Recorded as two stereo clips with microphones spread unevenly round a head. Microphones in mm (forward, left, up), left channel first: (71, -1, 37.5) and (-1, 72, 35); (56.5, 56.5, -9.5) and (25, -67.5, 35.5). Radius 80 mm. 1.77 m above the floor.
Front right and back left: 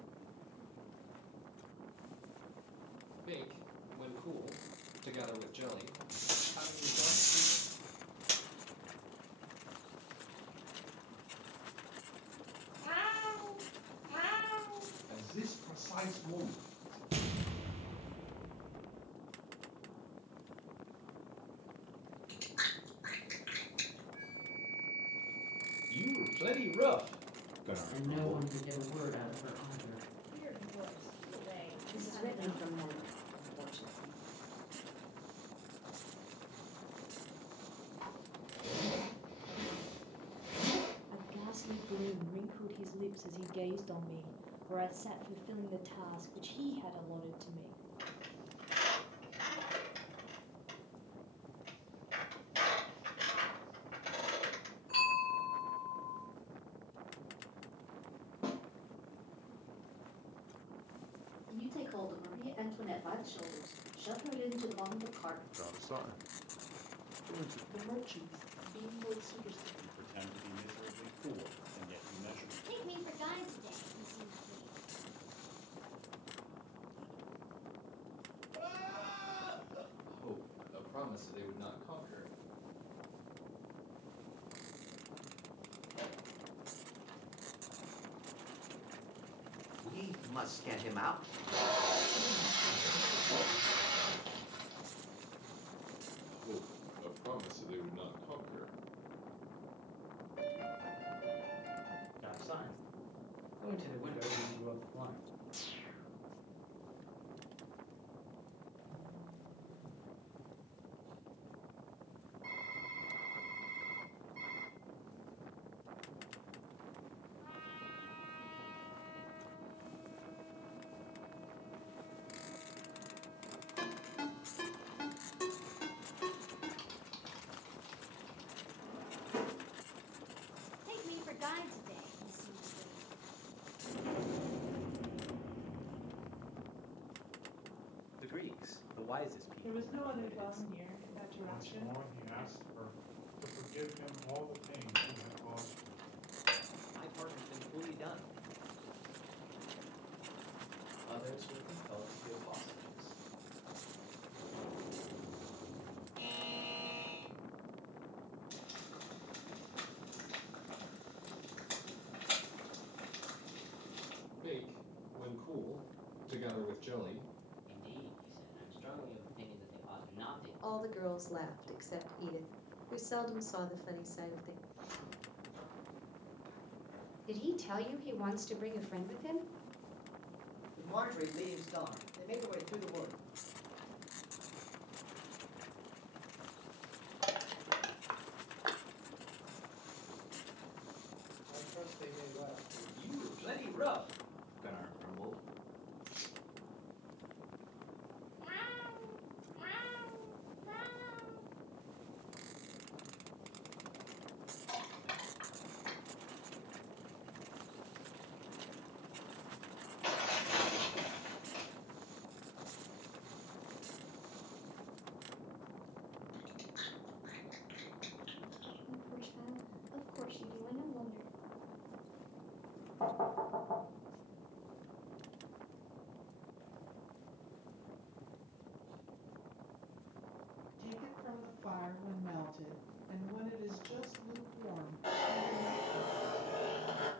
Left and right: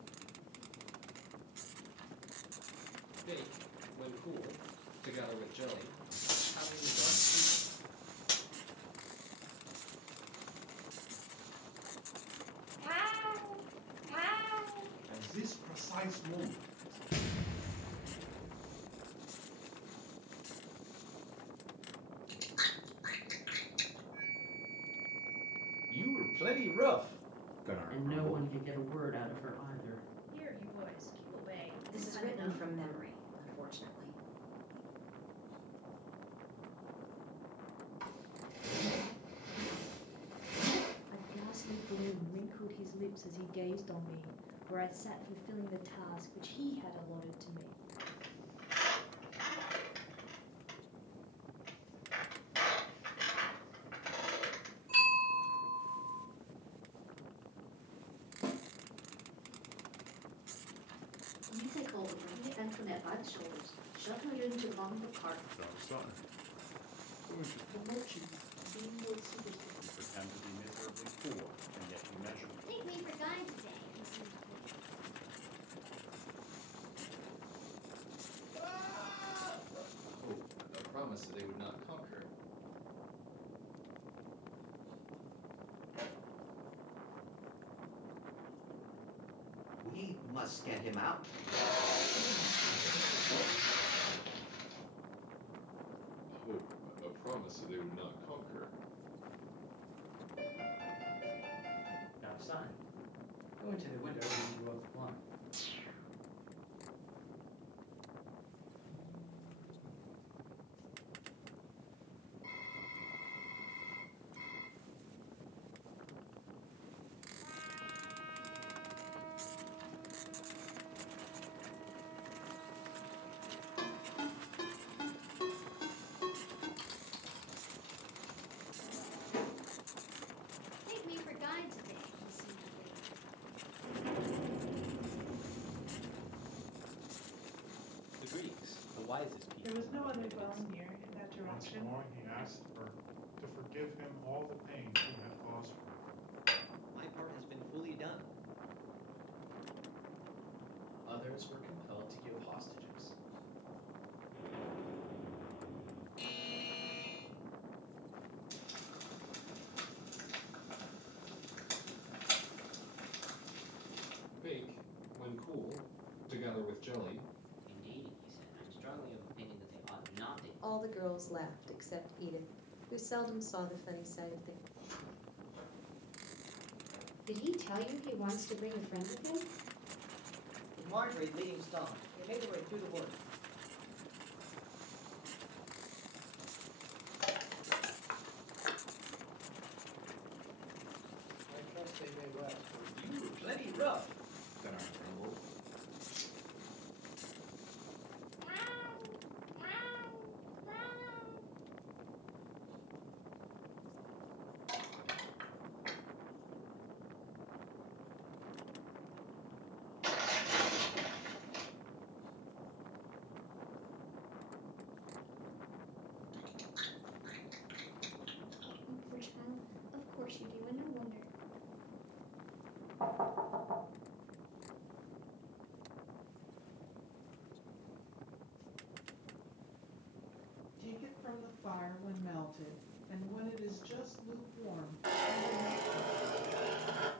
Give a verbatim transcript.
Big, when cool, together with jelly, having the dark sweet. At this precise moment, you were plenty rough. And no one could get a word out of her either. Here he was, away. This is written from memory, unfortunately. A ghastly gloom wrinkled his lips as he gazed on me, where I sat fulfilling the task which he had allotted to me. You take hold of Marie Antoinette by the shoulders, shove her into the bottom of the cart. Sounds exciting. Don't you? The merchants, being both superstitious, you pretend to be miserably poor, and yet you measure. Take me for guide today, he seems pleased. Hope, a promise that they would not conquer. We must get him out. Hope, a promise that they would not conquer. Outside. Going to the window leads you off the blind. Take me for guide today, he seems pleased. The Greeks, the wisest people. There was no other dwelling near in that direction. Once more he asked her to forgive him all the pain he had caused her. My part has been fully done. Others were compelled to give hostages. Bake, when cool, together with jelly. Indeed, he said, I'm strongly of opinion that they ought not to. All the girls laughed except Edith, who seldom saw the funny side of things. Did he tell you he wants to bring a friend with him? With Marjorie leading Stalin, they made their way through the woods. I trust they may last for... You were plenty rough, Gunnar grumbled. You poor child. Of course you do, and no wonder. Take it from the fire when melted, and when it is just lukewarm,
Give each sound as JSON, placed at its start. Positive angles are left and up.
{"t": 3.3, "sound": "a man speaking", "azimuth_deg": 115, "distance_m": 1.1}
{"t": 6.1, "sound": "tape being pulled", "azimuth_deg": 150, "distance_m": 0.9}
{"t": 12.8, "sound": "a cat meowing", "azimuth_deg": -100, "distance_m": 1.5}
{"t": 15.1, "sound": "a man speaking", "azimuth_deg": -120, "distance_m": 1.4}
{"t": 17.1, "sound": "an explosion", "azimuth_deg": 110, "distance_m": 0.6}
{"t": 22.3, "sound": "chewing", "azimuth_deg": 0, "distance_m": 1.5}
{"t": 24.1, "sound": "a flute", "azimuth_deg": 150, "distance_m": 1.1}
{"t": 25.9, "sound": "a man speaking", "azimuth_deg": -175, "distance_m": 0.6}
{"t": 27.9, "sound": "a woman speaking", "azimuth_deg": -15, "distance_m": 1.2}
{"t": 30.3, "sound": "a woman speaking", "azimuth_deg": -125, "distance_m": 1.2}
{"t": 31.9, "sound": "a woman speaking", "azimuth_deg": -115, "distance_m": 1.9}
{"t": 38.0, "sound": "a zipper", "azimuth_deg": -115, "distance_m": 2.0}
{"t": 41.1, "sound": "a woman speaking", "azimuth_deg": 110, "distance_m": 0.7}
{"t": 48.0, "sound": "a squeak", "azimuth_deg": 180, "distance_m": 1.7}
{"t": 54.9, "sound": "a bell", "azimuth_deg": -120, "distance_m": 2.0}
{"t": 58.4, "sound": "a snare drum", "azimuth_deg": -150, "distance_m": 1.1}
{"t": 61.5, "sound": "a woman speaking", "azimuth_deg": -120, "distance_m": 1.9}
{"t": 65.6, "sound": "a man speaking", "azimuth_deg": 75, "distance_m": 0.5}
{"t": 67.7, "sound": "a woman speaking", "azimuth_deg": 45, "distance_m": 1.0}
{"t": 69.8, "sound": "a man speaking", "azimuth_deg": 165, "distance_m": 0.6}
{"t": 72.7, "sound": "a woman speaking", "azimuth_deg": 120, "distance_m": 0.7}
{"t": 78.5, "sound": "crying", "azimuth_deg": 155, "distance_m": 1.0}
{"t": 80.1, "sound": "a man speaking", "azimuth_deg": -120, "distance_m": 1.3}
{"t": 85.9, "sound": "a pop", "azimuth_deg": -50, "distance_m": 0.8}
{"t": 89.8, "sound": "a man speaking", "azimuth_deg": 40, "distance_m": 0.9}
{"t": 91.2, "sound": "tape being pulled", "azimuth_deg": 85, "distance_m": 0.7}
{"t": 96.3, "sound": "a man speaking", "azimuth_deg": 130, "distance_m": 0.9}
{"t": 100.4, "sound": "a piano", "azimuth_deg": -70, "distance_m": 1.0}
{"t": 102.2, "sound": "a man speaking", "azimuth_deg": 125, "distance_m": 1.6}
{"t": 104.2, "sound": "cutlery clinking", "azimuth_deg": -65, "distance_m": 1.6}
{"t": 105.5, "sound": "a whoosh", "azimuth_deg": -135, "distance_m": 0.6}
{"t": 108.8, "sound": "a phone buzzing", "azimuth_deg": 140, "distance_m": 1.7}
{"t": 112.4, "sound": "typing on a keyboard", "azimuth_deg": 155, "distance_m": 2.0}
{"t": 117.4, "sound": "a trumpet", "azimuth_deg": -120, "distance_m": 1.8}
{"t": 123.8, "sound": "a ringtone", "azimuth_deg": 15, "distance_m": 1.2}
{"t": 126.8, "sound": "typing on a keyboard", "azimuth_deg": 35, "distance_m": 1.0}
{"t": 128.8, "sound": "a drawer", "azimuth_deg": 75, "distance_m": 1.3}
{"t": 130.8, "sound": "a woman speaking", "azimuth_deg": 65, "distance_m": 0.8}
{"t": 133.8, "sound": "an explosion", "azimuth_deg": -70, "distance_m": 0.9}
{"t": 138.2, "sound": "a man speaking", "azimuth_deg": 20, "distance_m": 0.6}
{"t": 139.6, "sound": "a woman speaking", "azimuth_deg": -100, "distance_m": 1.7}
{"t": 141.4, "sound": "a man speaking", "azimuth_deg": -95, "distance_m": 1.3}
{"t": 144.9, "sound": "hammering", "azimuth_deg": 70, "distance_m": 1.5}
{"t": 146.9, "sound": "a man speaking", "azimuth_deg": -135, "distance_m": 0.6}
{"t": 151.1, "sound": "a man speaking", "azimuth_deg": -115, "distance_m": 2.0}
{"t": 154.3, "sound": "an explosion", "azimuth_deg": -30, "distance_m": 1.0}
{"t": 156.2, "sound": "a buzzer", "azimuth_deg": 65, "distance_m": 0.8}
{"t": 158.5, "sound": "frying", "azimuth_deg": -145, "distance_m": 2.0}
{"t": 164.4, "sound": "a man speaking", "azimuth_deg": 115, "distance_m": 1.4}
{"t": 167.7, "sound": "a man speaking", "azimuth_deg": -120, "distance_m": 1.7}
{"t": 170.6, "sound": "a woman speaking", "azimuth_deg": 10, "distance_m": 0.8}
{"t": 174.6, "sound": "a cupboard door", "azimuth_deg": 135, "distance_m": 1.7}
{"t": 177.3, "sound": "a woman speaking", "azimuth_deg": 45, "distance_m": 1.1}
{"t": 180.8, "sound": "a man speaking", "azimuth_deg": -70, "distance_m": 1.5}
{"t": 187.2, "sound": "crushing", "azimuth_deg": 80, "distance_m": 0.5}
{"t": 191.5, "sound": "a man speaking", "azimuth_deg": -80, "distance_m": 1.9}
{"t": 193.0, "sound": "a man speaking", "azimuth_deg": -120, "distance_m": 1.8}
{"t": 196.1, "sound": "keys jangling", "azimuth_deg": 75, "distance_m": 0.6}
{"t": 198.4, "sound": "a cat meowing", "azimuth_deg": 5, "distance_m": 1.4}
{"t": 204.7, "sound": "crushing", "azimuth_deg": -125, "distance_m": 2.5}
{"t": 210.0, "sound": "tearing paper", "azimuth_deg": -130, "distance_m": 1.5}
{"t": 216.3, "sound": "chewing", "azimuth_deg": -75, "distance_m": 1.0}
{"t": 218.9, "sound": "a woman speaking", "azimuth_deg": -120, "distance_m": 0.8}
{"t": 223.0, "sound": "knocking", "azimuth_deg": -115, "distance_m": 1.0}
{"t": 230.8, "sound": "a woman speaking", "azimuth_deg": 140, "distance_m": 0.7}
{"t": 235.0, "sound": "a zipper", "azimuth_deg": -95, "distance_m": 0.9}